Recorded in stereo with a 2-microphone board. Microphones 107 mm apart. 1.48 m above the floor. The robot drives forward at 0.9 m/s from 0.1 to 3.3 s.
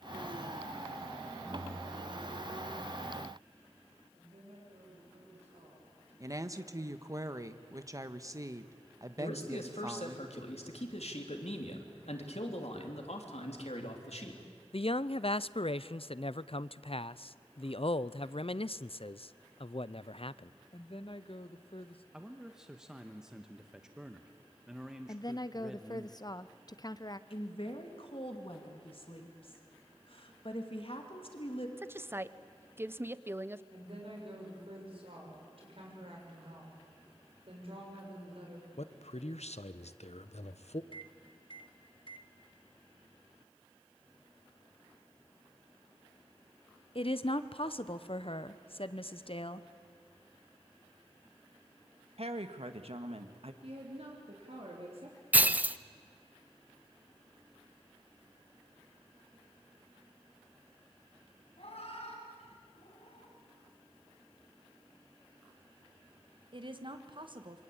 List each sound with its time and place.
4.1 s a woman speaking: 90° right, 8 m
6.2 s a woman speaking: 30° right (ahead or behind), 1.1 m
9.2 s a man speaking: 80° left, 3 m
14.7 s a man speaking: 60° left (ahead or behind), 0.5 m
20.7 s a woman speaking: 60° left (ahead or behind), 1.2 m
22.1 s a man speaking: 5° right (ahead or behind), 1.1 m
25.1 s a woman speaking: 40° left (ahead or behind), 0.6 m
27.3 s a woman speaking: 60° left (ahead or behind), 2.5 m
31.8 s a woman speaking: 20° right (ahead or behind), 0.8 m
33.7 s a woman speaking: 60° right (ahead or behind), 7 m
38.8 s a man speaking: 85° left, 1.0 m
40.9 s a microwave: 50° left (ahead or behind), 1.2 m
47.0 s a woman speaking: 60° left (ahead or behind), 1.0 m
52.2 s a woman speaking: 65° right (ahead or behind), 1.7 m
53.6 s a woman speaking: 65° right (ahead or behind), 3 m
55.3 s breaking glass: 15° right (ahead or behind), 0.6 m
61.6 s a cat meowing: 70° left (ahead or behind), 5 m
66.5 s a woman speaking: 50° right (ahead or behind), 1.6 m